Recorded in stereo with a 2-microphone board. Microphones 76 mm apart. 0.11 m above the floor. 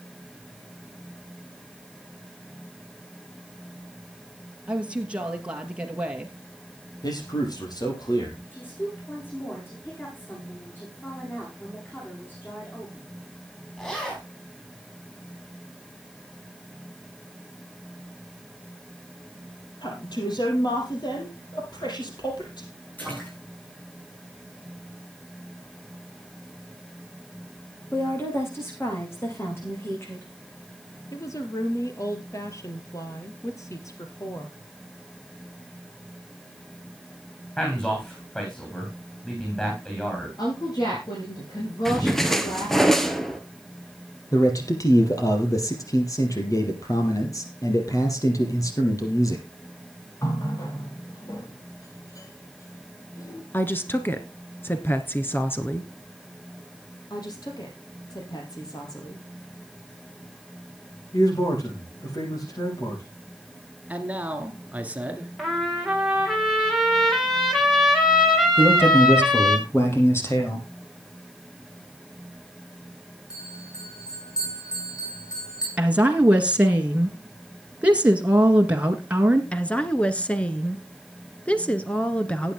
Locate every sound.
4.7 s a woman speaking: 15° right (ahead or behind), 2 m
7.0 s a man speaking: 55° left (ahead or behind), 5 m
8.5 s a woman speaking: 25° left (ahead or behind), 8 m
13.8 s a zipper: 10° left (ahead or behind), 8.5 m
19.8 s a woman speaking: 65° left (ahead or behind), 3.5 m
23.0 s a splash: 20° left (ahead or behind), 5.5 m
27.9 s a woman speaking: 35° left (ahead or behind), 6 m
31.1 s a woman speaking: 40° left (ahead or behind), 2 m
37.6 s a man speaking: 15° left (ahead or behind), 9.5 m
40.4 s a woman speaking: 55° left (ahead or behind), 5 m
41.9 s a splash: 5° left (ahead or behind), 1.1 m
44.3 s a man speaking: 45° left (ahead or behind), 3.5 m
50.2 s a running tap: 45° left (ahead or behind), 2 m
53.5 s a woman speaking: 25° left (ahead or behind), 1.3 m
57.1 s a woman speaking: 55° left (ahead or behind), 4 m
61.1 s a man speaking: 50° left (ahead or behind), 7 m
63.9 s a man speaking: 20° right (ahead or behind), 1.8 m
65.4 s a trumpet: centre (ahead or behind), 3.5 m
68.6 s a man speaking: 35° left (ahead or behind), 4.5 m
73.3 s a bell: 55° left (ahead or behind), 4 m
75.8 s a woman speaking: 15° right (ahead or behind), 1.6 m
79.5 s a woman speaking: 15° left (ahead or behind), 1.1 m